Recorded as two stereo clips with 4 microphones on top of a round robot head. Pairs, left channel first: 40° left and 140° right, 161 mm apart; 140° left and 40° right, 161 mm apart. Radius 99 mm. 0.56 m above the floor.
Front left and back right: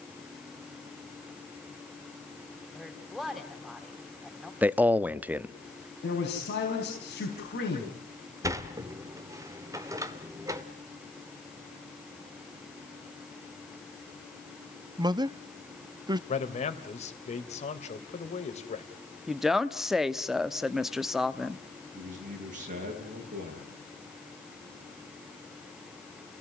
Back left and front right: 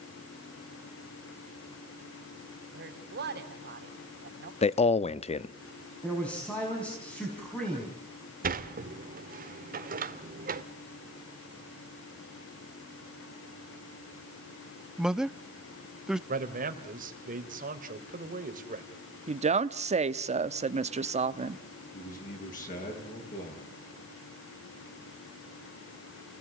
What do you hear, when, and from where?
2.7 s a woman speaking: 50° right, 4 m
4.6 s a man speaking: 145° left, 0.7 m
6.0 s a man speaking: 55° left, 5 m
8.4 s a sliding door: 70° right, 1.5 m
15.0 s a man speaking: 125° right, 0.7 m
16.3 s a man speaking: 5° right, 3 m
19.3 s a woman speaking: 50° right, 0.9 m
21.9 s a man speaking: straight behind, 9 m